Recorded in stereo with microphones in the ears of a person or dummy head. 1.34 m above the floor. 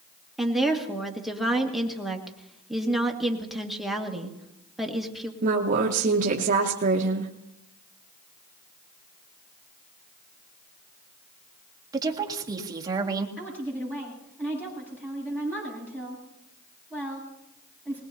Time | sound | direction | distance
0.4 | a woman speaking | 5° right (ahead or behind) | 1.8 m
5.4 | a woman speaking | 50° right (ahead or behind) | 1.2 m
11.9 | a woman speaking | 25° right (ahead or behind) | 1.9 m
13.4 | a woman speaking | 5° left (ahead or behind) | 9.5 m